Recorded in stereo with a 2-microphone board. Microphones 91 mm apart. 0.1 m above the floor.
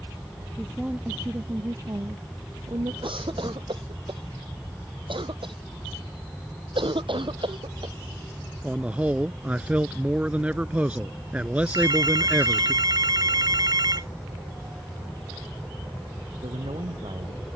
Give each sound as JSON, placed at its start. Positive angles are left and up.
{"t": 0.6, "sound": "a woman speaking", "side_deg": -5}
{"t": 3.0, "sound": "a cough", "side_deg": -65}
{"t": 8.6, "sound": "a man speaking", "side_deg": -15}
{"t": 11.7, "sound": "a phone ringing", "side_deg": -45}
{"t": 16.4, "sound": "a man speaking", "side_deg": -85}